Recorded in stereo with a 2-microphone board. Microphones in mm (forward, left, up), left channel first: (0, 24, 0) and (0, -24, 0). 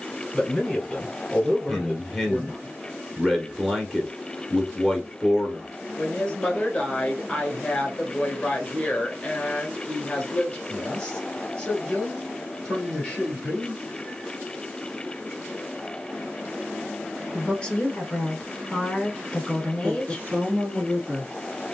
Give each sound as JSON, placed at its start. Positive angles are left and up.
{"t": 0.3, "sound": "a man speaking", "side_deg": 5, "distance_m": 1.9}
{"t": 1.7, "sound": "a man speaking", "side_deg": 0, "distance_m": 1.3}
{"t": 6.0, "sound": "a woman speaking", "side_deg": 20, "distance_m": 1.5}
{"t": 10.7, "sound": "a man speaking", "side_deg": 15, "distance_m": 1.5}
{"t": 17.3, "sound": "a woman speaking", "side_deg": 20, "distance_m": 1.1}
{"t": 19.8, "sound": "a woman speaking", "side_deg": -40, "distance_m": 2.0}